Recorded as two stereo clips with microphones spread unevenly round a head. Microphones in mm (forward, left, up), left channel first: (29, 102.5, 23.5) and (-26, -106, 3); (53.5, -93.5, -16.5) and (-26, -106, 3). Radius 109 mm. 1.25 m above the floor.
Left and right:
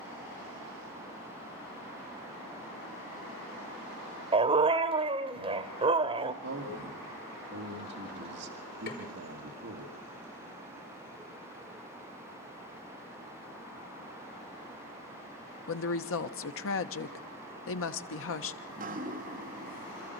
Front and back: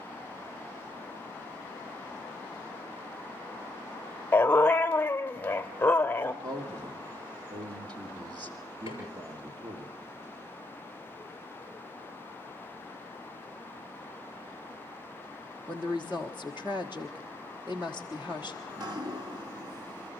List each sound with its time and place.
4.3 s a dog barking: 65° right, 1.0 m
6.4 s a man speaking: 140° right, 2 m
8.9 s a snare drum: 125° left, 5.5 m
15.7 s a woman speaking: 105° left, 1.3 m
18.7 s dripping: 160° right, 1.8 m